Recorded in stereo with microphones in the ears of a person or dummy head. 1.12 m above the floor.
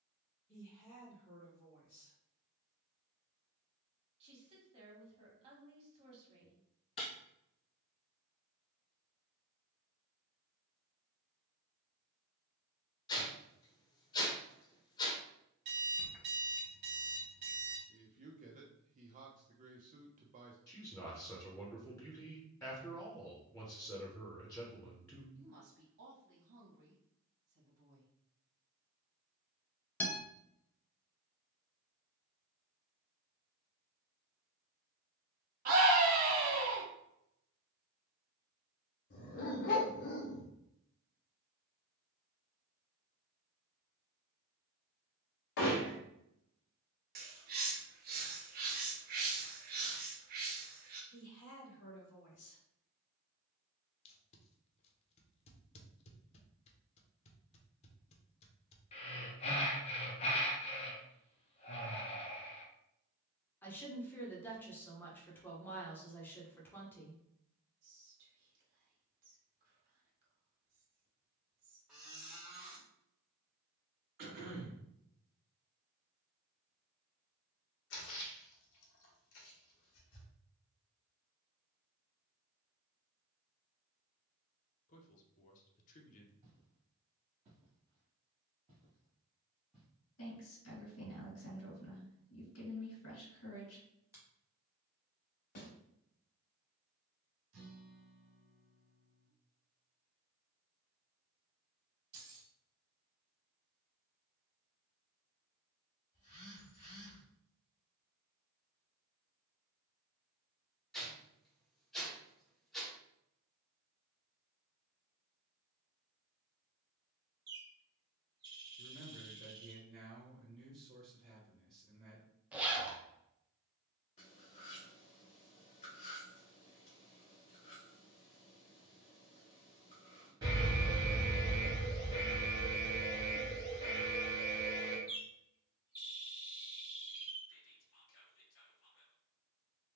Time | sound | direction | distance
0.5 | a woman speaking | 15° left (ahead or behind) | 1.0 m
4.2 | a woman speaking | 30° right (ahead or behind) | 1.4 m
7.0 | breaking glass | 35° left (ahead or behind) | 1.3 m
13.1 | a whoosh | 20° left (ahead or behind) | 0.8 m
15.7 | an alarm clock | 55° right (ahead or behind) | 1.2 m
17.9 | a man speaking | 35° right (ahead or behind) | 0.5 m
20.7 | a man speaking | 10° left (ahead or behind) | 0.7 m
25.3 | a woman speaking | 70° right (ahead or behind) | 1.2 m
30.0 | a guitar | 10° left (ahead or behind) | 0.8 m
35.6 | a scream | 45° right (ahead or behind) | 1.2 m
39.1 | a dog barking | 55° left (ahead or behind) | 0.8 m
45.6 | hammering | 70° left (ahead or behind) | 1.1 m
47.1 | a bird | 45° right (ahead or behind) | 0.6 m
51.1 | a woman speaking | 60° left (ahead or behind) | 1.4 m
54.0 | tape being pulled | 35° left (ahead or behind) | 0.6 m
58.9 | breathing | 30° left (ahead or behind) | 0.6 m
63.6 | a woman speaking | 10° left (ahead or behind) | 0.8 m
67.8 | whispering | 50° right (ahead or behind) | 1.6 m
71.9 | a squeak | 5° right (ahead or behind) | 0.9 m
74.2 | throat clearing | 50° right (ahead or behind) | 1.1 m
77.9 | a splash | 70° left (ahead or behind) | 1.1 m
84.9 | a man speaking | 40° left (ahead or behind) | 0.6 m
86.4 | footsteps | 45° right (ahead or behind) | 1.8 m
90.2 | a woman speaking | 75° left (ahead or behind) | 1.6 m
94.1 | a finger snap | 10° right (ahead or behind) | 1.0 m
95.5 | a snare drum | 40° left (ahead or behind) | 1.5 m
97.5 | a guitar | 75° right (ahead or behind) | 1.8 m
102.1 | keys jangling | 55° right (ahead or behind) | 1.6 m
106.1 | a phone buzzing | 35° left (ahead or behind) | 1.4 m
110.9 | a whoosh | centre (ahead or behind) | 0.7 m
117.5 | a bird | 20° right (ahead or behind) | 0.5 m
118.8 | a man speaking | 25° right (ahead or behind) | 1.0 m
122.5 | a zipper | 5° right (ahead or behind) | 0.6 m
124.2 | cutlery clinking | 35° left (ahead or behind) | 1.3 m
130.4 | an alarm | 15° right (ahead or behind) | 1.4 m
135.1 | a bird | 10° right (ahead or behind) | 1.0 m
137.5 | whispering | 65° left (ahead or behind) | 0.7 m